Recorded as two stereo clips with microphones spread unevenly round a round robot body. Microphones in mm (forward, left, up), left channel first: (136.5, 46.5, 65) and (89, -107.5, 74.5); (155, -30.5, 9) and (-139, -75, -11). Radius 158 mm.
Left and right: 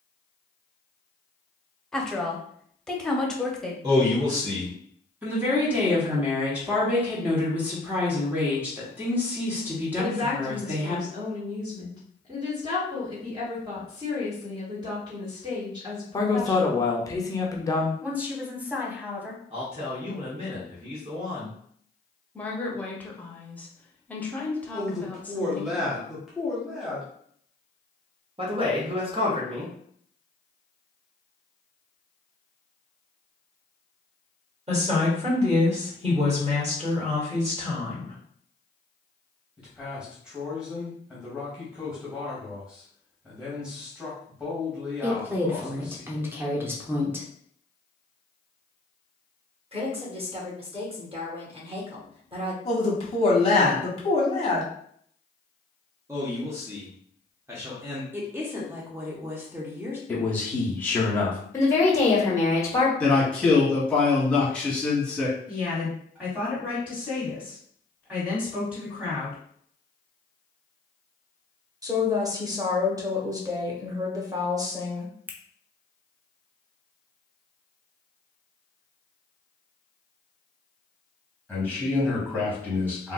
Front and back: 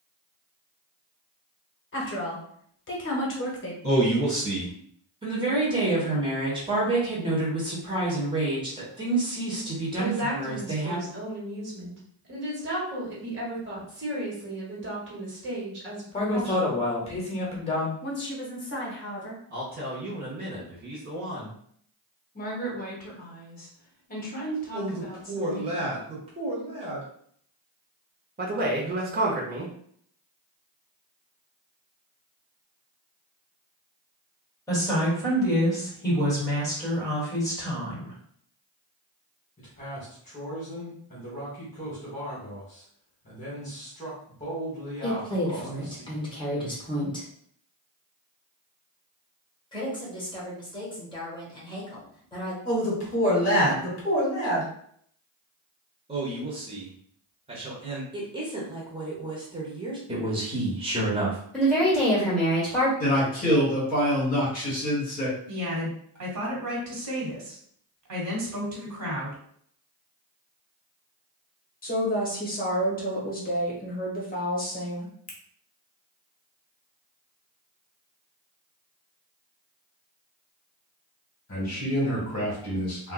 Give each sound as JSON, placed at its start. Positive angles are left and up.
{"t": 1.9, "sound": "a woman speaking", "azimuth_deg": -5, "distance_m": 1.0}
{"t": 3.8, "sound": "a man speaking", "azimuth_deg": -40, "distance_m": 1.9}
{"t": 5.2, "sound": "a woman speaking", "azimuth_deg": 180, "distance_m": 1.1}
{"t": 10.0, "sound": "a woman speaking", "azimuth_deg": -160, "distance_m": 1.5}
{"t": 16.1, "sound": "a man speaking", "azimuth_deg": 55, "distance_m": 0.8}
{"t": 18.0, "sound": "a woman speaking", "azimuth_deg": -25, "distance_m": 1.3}
{"t": 19.5, "sound": "a man speaking", "azimuth_deg": -140, "distance_m": 1.0}
{"t": 22.4, "sound": "a woman speaking", "azimuth_deg": 15, "distance_m": 1.0}
{"t": 24.7, "sound": "a man speaking", "azimuth_deg": 160, "distance_m": 0.8}
{"t": 28.4, "sound": "a man speaking", "azimuth_deg": -145, "distance_m": 0.9}
{"t": 34.7, "sound": "a woman speaking", "azimuth_deg": -70, "distance_m": 1.9}
{"t": 39.6, "sound": "a man speaking", "azimuth_deg": -20, "distance_m": 1.4}
{"t": 45.0, "sound": "a woman speaking", "azimuth_deg": -45, "distance_m": 0.9}
{"t": 49.7, "sound": "a woman speaking", "azimuth_deg": -65, "distance_m": 1.5}
{"t": 52.6, "sound": "a man speaking", "azimuth_deg": 55, "distance_m": 1.1}
{"t": 56.1, "sound": "a man speaking", "azimuth_deg": -165, "distance_m": 0.8}
{"t": 58.1, "sound": "a woman speaking", "azimuth_deg": -170, "distance_m": 0.8}
{"t": 60.1, "sound": "a man speaking", "azimuth_deg": 140, "distance_m": 0.9}
{"t": 61.5, "sound": "a woman speaking", "azimuth_deg": 105, "distance_m": 1.3}
{"t": 63.0, "sound": "a man speaking", "azimuth_deg": 10, "distance_m": 1.5}
{"t": 65.5, "sound": "a woman speaking", "azimuth_deg": 170, "distance_m": 1.5}
{"t": 71.8, "sound": "a woman speaking", "azimuth_deg": -45, "distance_m": 1.3}
{"t": 75.3, "sound": "a finger snap", "azimuth_deg": -30, "distance_m": 0.7}
{"t": 81.5, "sound": "a man speaking", "azimuth_deg": -35, "distance_m": 1.5}